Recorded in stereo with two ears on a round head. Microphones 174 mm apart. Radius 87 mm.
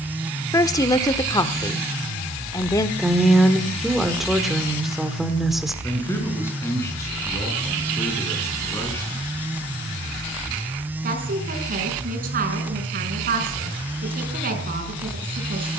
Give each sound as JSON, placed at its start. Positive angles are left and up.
{"t": 0.5, "sound": "a woman speaking", "side_deg": 20, "distance_m": 0.8}
{"t": 3.0, "sound": "a woman speaking", "side_deg": 0, "distance_m": 1.3}
{"t": 5.8, "sound": "a man speaking", "side_deg": 15, "distance_m": 4.5}
{"t": 11.0, "sound": "a woman speaking", "side_deg": -45, "distance_m": 4.5}